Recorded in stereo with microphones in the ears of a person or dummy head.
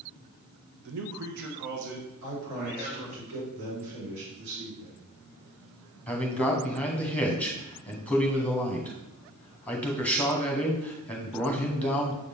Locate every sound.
0.8 s a man speaking: 70° right (ahead or behind), 0.7 m; by 3.2 s 55° right (ahead or behind), 3 m
2.2 s a man speaking: 70° right (ahead or behind), 3 m
6.1 s a man speaking: 5° left (ahead or behind), 1.4 m